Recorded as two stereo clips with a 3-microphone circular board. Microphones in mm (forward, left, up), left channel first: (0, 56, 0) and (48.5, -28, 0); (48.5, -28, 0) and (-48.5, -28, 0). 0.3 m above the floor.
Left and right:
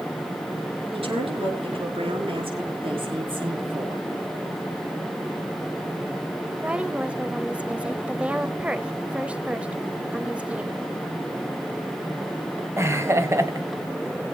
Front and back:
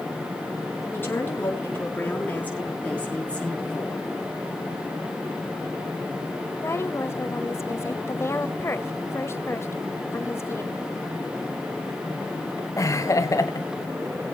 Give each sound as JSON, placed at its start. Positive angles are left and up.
{"t": 0.9, "sound": "a woman speaking", "azimuth_deg": -65, "distance_m": 5.5}
{"t": 6.6, "sound": "a woman speaking", "azimuth_deg": 0, "distance_m": 0.9}
{"t": 12.8, "sound": "laughter", "azimuth_deg": -20, "distance_m": 1.8}